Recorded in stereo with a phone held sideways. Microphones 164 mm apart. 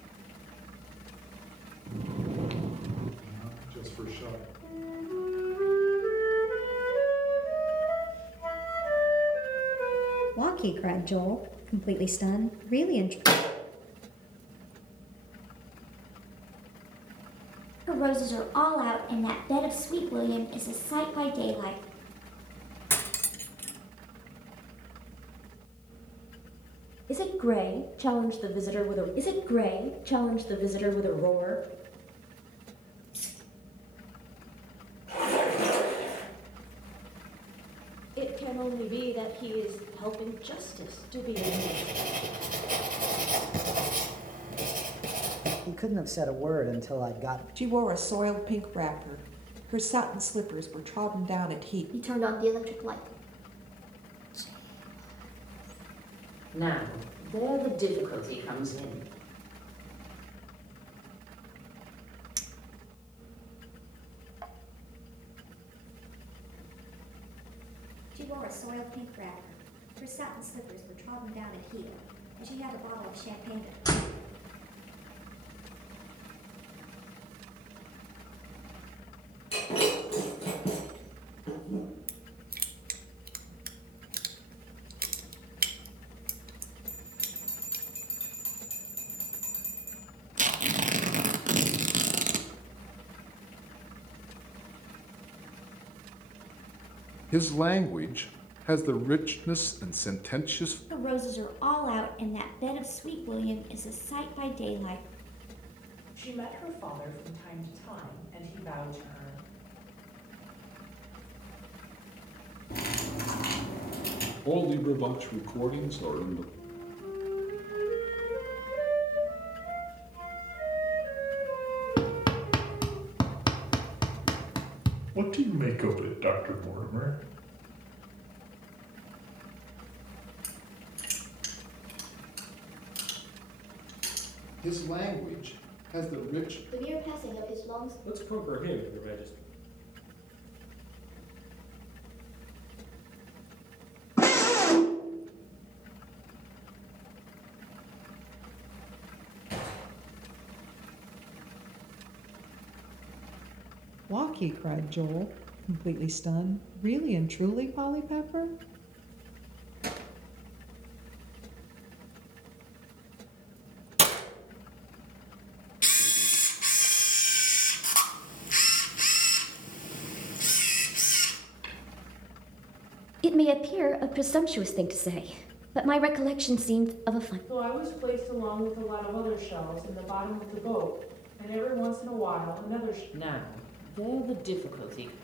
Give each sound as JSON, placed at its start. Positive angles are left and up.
{"t": 1.9, "sound": "snoring", "side_deg": -45, "distance_m": 0.7}
{"t": 3.2, "sound": "a man speaking", "side_deg": -10, "distance_m": 3.5}
{"t": 4.6, "sound": "a flute", "side_deg": 10, "distance_m": 4.0}
{"t": 10.4, "sound": "a woman speaking", "side_deg": 65, "distance_m": 0.9}
{"t": 13.2, "sound": "a clap", "side_deg": 25, "distance_m": 1.8}
{"t": 17.9, "sound": "a woman speaking", "side_deg": 30, "distance_m": 2.0}
{"t": 22.9, "sound": "cutlery clinking", "side_deg": 15, "distance_m": 0.5}
{"t": 27.1, "sound": "a woman speaking", "side_deg": 20, "distance_m": 1.8}
{"t": 29.2, "sound": "a woman speaking", "side_deg": 85, "distance_m": 1.8}
{"t": 33.1, "sound": "a dropped coin", "side_deg": 40, "distance_m": 4.0}
{"t": 35.1, "sound": "a splash", "side_deg": 80, "distance_m": 4.5}
{"t": 38.2, "sound": "a woman speaking", "side_deg": 30, "distance_m": 2.0}
{"t": 41.4, "sound": "writing", "side_deg": -60, "distance_m": 1.7}
{"t": 45.7, "sound": "a man speaking", "side_deg": -20, "distance_m": 0.9}
{"t": 47.6, "sound": "a woman speaking", "side_deg": -40, "distance_m": 1.2}
{"t": 51.9, "sound": "a woman speaking", "side_deg": -10, "distance_m": 2.0}
{"t": 54.3, "sound": "whispering", "side_deg": 20, "distance_m": 1.1}
{"t": 56.5, "sound": "a woman speaking", "side_deg": 25, "distance_m": 5.0}
{"t": 62.4, "sound": "a clink", "side_deg": -25, "distance_m": 0.7}
{"t": 68.2, "sound": "a woman speaking", "side_deg": -75, "distance_m": 3.5}
{"t": 73.8, "sound": "a door slam", "side_deg": 25, "distance_m": 2.0}
{"t": 79.5, "sound": "breaking glass", "side_deg": 40, "distance_m": 5.0}
{"t": 82.1, "sound": "crushing", "side_deg": -75, "distance_m": 0.8}
{"t": 86.9, "sound": "a bell", "side_deg": 40, "distance_m": 3.5}
{"t": 90.4, "sound": "tearing paper", "side_deg": -55, "distance_m": 0.8}
{"t": 97.3, "sound": "a man speaking", "side_deg": 10, "distance_m": 0.7}
{"t": 100.9, "sound": "a woman speaking", "side_deg": 45, "distance_m": 1.2}
{"t": 106.2, "sound": "a woman speaking", "side_deg": 20, "distance_m": 5.5}
{"t": 112.7, "sound": "cutlery clinking", "side_deg": 80, "distance_m": 1.7}
{"t": 114.5, "sound": "a man speaking", "side_deg": 45, "distance_m": 1.8}
{"t": 116.5, "sound": "a flute", "side_deg": 75, "distance_m": 5.0}
{"t": 122.0, "sound": "hammering", "side_deg": 30, "distance_m": 1.1}
{"t": 125.2, "sound": "a man speaking", "side_deg": -70, "distance_m": 2.5}
{"t": 130.4, "sound": "crushing", "side_deg": -90, "distance_m": 2.5}
{"t": 134.6, "sound": "a man speaking", "side_deg": 55, "distance_m": 2.5}
{"t": 136.7, "sound": "a woman speaking", "side_deg": 50, "distance_m": 4.0}
{"t": 138.1, "sound": "a man speaking", "side_deg": 75, "distance_m": 1.6}
{"t": 144.2, "sound": "a scream", "side_deg": 15, "distance_m": 1.8}
{"t": 149.5, "sound": "a gunshot", "side_deg": 80, "distance_m": 6.0}
{"t": 154.1, "sound": "a woman speaking", "side_deg": -45, "distance_m": 0.6}
{"t": 159.8, "sound": "a gunshot", "side_deg": -80, "distance_m": 1.3}
{"t": 164.0, "sound": "breaking glass", "side_deg": -45, "distance_m": 1.0}
{"t": 165.8, "sound": "a camera shutter", "side_deg": 60, "distance_m": 0.9}
{"t": 171.6, "sound": "tapping", "side_deg": -35, "distance_m": 3.0}
{"t": 173.2, "sound": "a woman speaking", "side_deg": -5, "distance_m": 1.0}
{"t": 177.5, "sound": "a woman speaking", "side_deg": 25, "distance_m": 6.0}
{"t": 183.1, "sound": "a woman speaking", "side_deg": 40, "distance_m": 1.7}